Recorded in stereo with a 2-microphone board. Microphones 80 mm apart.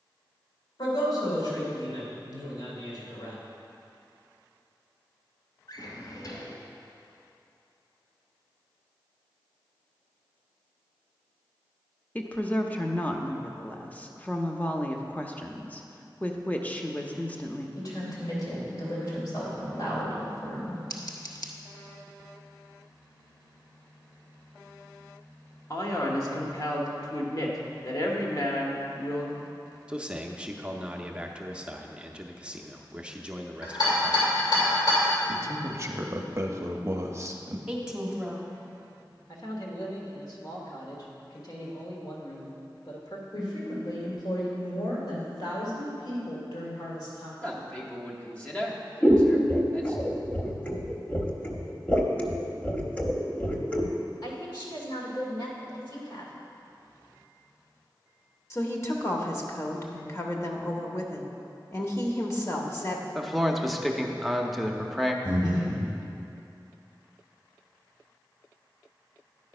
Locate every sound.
0.8 s a man speaking: 65° left (ahead or behind), 2.5 m
5.7 s a drawer: 65° left (ahead or behind), 1.7 m
12.2 s a woman speaking: 20° left (ahead or behind), 0.6 m
17.8 s a woman speaking: 55° left (ahead or behind), 3 m
20.9 s scissors: 55° left (ahead or behind), 0.7 m
25.7 s a man speaking: 50° left (ahead or behind), 1.2 m
29.9 s a man speaking: 10° right (ahead or behind), 0.6 m
33.6 s a rattle: 65° left (ahead or behind), 2.5 m
35.3 s a man speaking: 35° right (ahead or behind), 0.7 m
37.7 s a woman speaking: 5° right (ahead or behind), 1.3 m
39.3 s a man speaking: 55° left (ahead or behind), 1.4 m
43.3 s a woman speaking: 70° left (ahead or behind), 2.5 m
47.4 s a man speaking: 20° left (ahead or behind), 1.1 m
49.0 s scissors: 20° left (ahead or behind), 0.8 m
54.2 s a woman speaking: 65° left (ahead or behind), 2.0 m
58.5 s a woman speaking: 40° left (ahead or behind), 0.9 m
63.1 s a man speaking: centre (ahead or behind), 0.6 m
65.2 s breathing: 65° left (ahead or behind), 2.5 m